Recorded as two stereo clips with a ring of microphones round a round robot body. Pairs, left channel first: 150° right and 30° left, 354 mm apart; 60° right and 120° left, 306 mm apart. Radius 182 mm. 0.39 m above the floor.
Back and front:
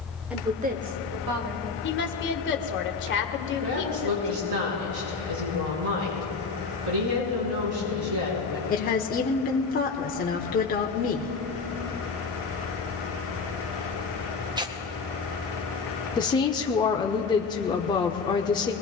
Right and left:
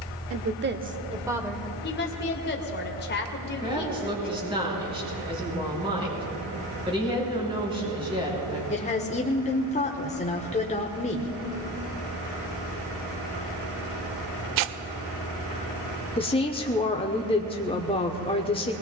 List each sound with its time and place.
0.3 s a woman speaking: 115° left, 1.1 m; by 1.7 s 30° left, 1.6 m
1.8 s a woman speaking: 105° right, 1.6 m
3.6 s a woman speaking: 45° left, 6 m
8.7 s a woman speaking: 110° right, 0.9 m
14.6 s tearing paper: 110° left, 0.6 m
16.2 s a woman speaking: 95° right, 0.8 m